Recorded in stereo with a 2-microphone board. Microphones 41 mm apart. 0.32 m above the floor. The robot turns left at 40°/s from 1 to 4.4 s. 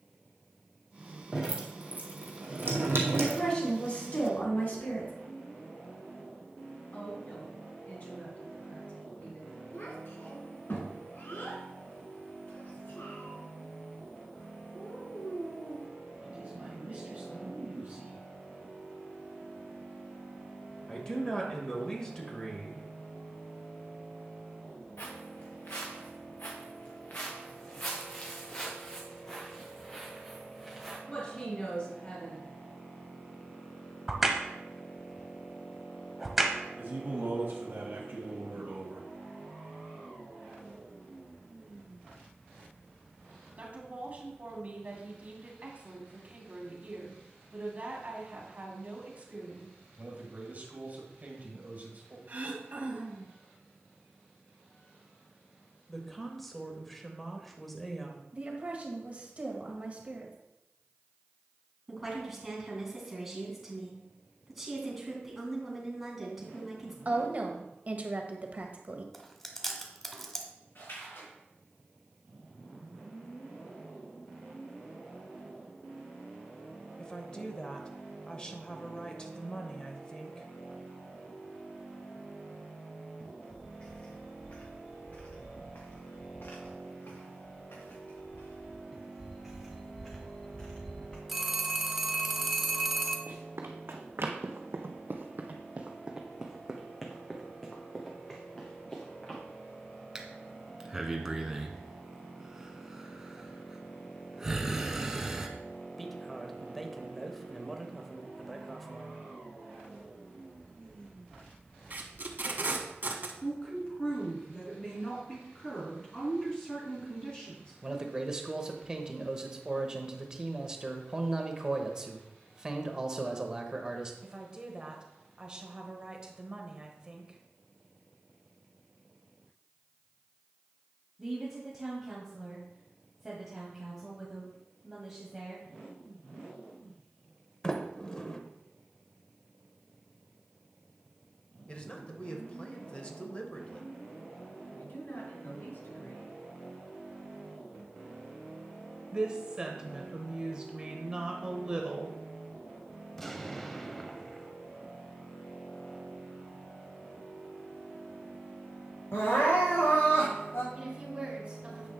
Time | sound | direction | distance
1.3 | dripping | 15° right (ahead or behind) | 2.0 m
3.1 | a woman speaking | straight behind | 3 m
6.9 | a woman speaking | 40° left (ahead or behind) | 3 m
9.7 | a child speaking | 60° left (ahead or behind) | 2.5 m
16.2 | a man speaking | 40° right (ahead or behind) | 1.9 m
20.9 | a man speaking | 20° left (ahead or behind) | 1.3 m
25.0 | footsteps | 85° left | 2.0 m
31.1 | a woman speaking | 30° left (ahead or behind) | 2 m
34.1 | a crack | 5° right (ahead or behind) | 1.0 m
36.8 | a man speaking | 55° right (ahead or behind) | 1.4 m
43.6 | a woman speaking | 40° right (ahead or behind) | 2 m
50.0 | a man speaking | 40° right (ahead or behind) | 1.9 m
52.3 | throat clearing | 45° right (ahead or behind) | 1.6 m
55.9 | a woman speaking | 5° left (ahead or behind) | 1.1 m
58.3 | a woman speaking | 35° right (ahead or behind) | 1.8 m
61.9 | a woman speaking | 5° right (ahead or behind) | 3 m
67.0 | a woman speaking | 40° right (ahead or behind) | 1.1 m
69.1 | chewing | 10° left (ahead or behind) | 1.1 m
70.8 | a splash | 70° left (ahead or behind) | 4 m
77.0 | a woman speaking | 20° left (ahead or behind) | 0.9 m
83.2 | footsteps | 10° left (ahead or behind) | 2.5 m
88.9 | footsteps | 20° right (ahead or behind) | 2 m
91.3 | a phone ringing | centre (ahead or behind) | 1.0 m
93.3 | running footsteps | 65° right (ahead or behind) | 1.8 m
100.2 | breathing | 15° right (ahead or behind) | 0.9 m
106.0 | a man speaking | 5° left (ahead or behind) | 0.9 m
110.3 | footsteps | 40° left (ahead or behind) | 2.5 m
111.9 | tape being pulled | 50° right (ahead or behind) | 1.0 m
113.4 | a woman speaking | 25° left (ahead or behind) | 4 m
117.8 | a man speaking | 20° right (ahead or behind) | 0.9 m
124.2 | a woman speaking | 25° right (ahead or behind) | 1.2 m
131.2 | a woman speaking | 10° right (ahead or behind) | 1.4 m
137.6 | a sliding door | 20° left (ahead or behind) | 0.7 m
141.7 | a man speaking | 30° left (ahead or behind) | 0.9 m
144.7 | a man speaking | 70° left (ahead or behind) | 3.5 m
149.1 | a woman speaking | 25° right (ahead or behind) | 1.0 m
153.1 | an explosion | 5° left (ahead or behind) | 0.6 m
159.1 | crying | 65° left (ahead or behind) | 2.5 m
160.7 | a woman speaking | 25° right (ahead or behind) | 2.5 m